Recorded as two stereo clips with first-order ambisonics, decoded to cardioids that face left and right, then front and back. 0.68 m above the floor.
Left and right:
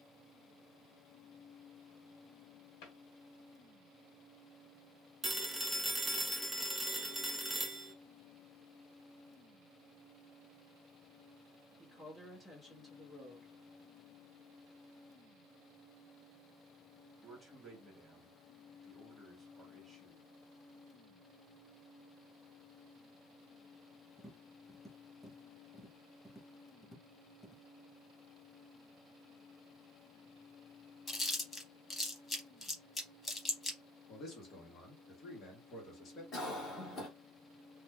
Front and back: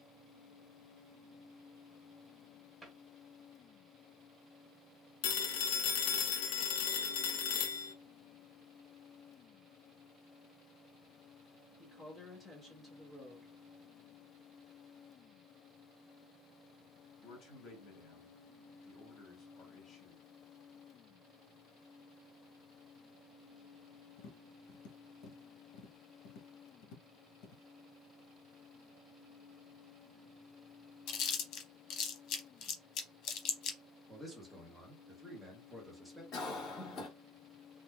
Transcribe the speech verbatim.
He called their attention to the road. You are too late, madame. The orders are issued. While this was going on, the three men, Porthos suspected,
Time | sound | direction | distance
2.8 | a cupboard door | 85° left | 1.1 m
5.2 | a phone ringing | 5° right | 0.6 m
11.8 | a woman speaking | 40° left | 1.0 m
17.2 | a man speaking | 10° right | 1.4 m
24.2 | tapping | 5° left | 0.8 m
31.1 | chewing | 15° left | 0.7 m
34.1 | a man speaking | 85° left | 1.3 m
36.3 | a cough | 40° left | 1.3 m